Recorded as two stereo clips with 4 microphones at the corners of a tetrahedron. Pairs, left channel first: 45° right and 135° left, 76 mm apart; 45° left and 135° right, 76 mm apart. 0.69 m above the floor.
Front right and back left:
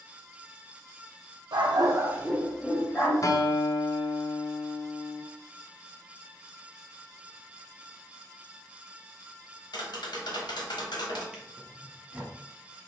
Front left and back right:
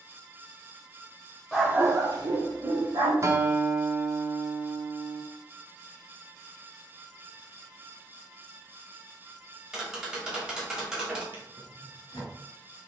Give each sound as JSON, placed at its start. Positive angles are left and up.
{"t": 1.5, "sound": "a dog barking", "azimuth_deg": 130, "distance_m": 0.7}
{"t": 3.2, "sound": "a guitar", "azimuth_deg": -90, "distance_m": 0.5}
{"t": 9.7, "sound": "tapping", "azimuth_deg": -55, "distance_m": 1.1}
{"t": 11.3, "sound": "a drawer", "azimuth_deg": 55, "distance_m": 1.6}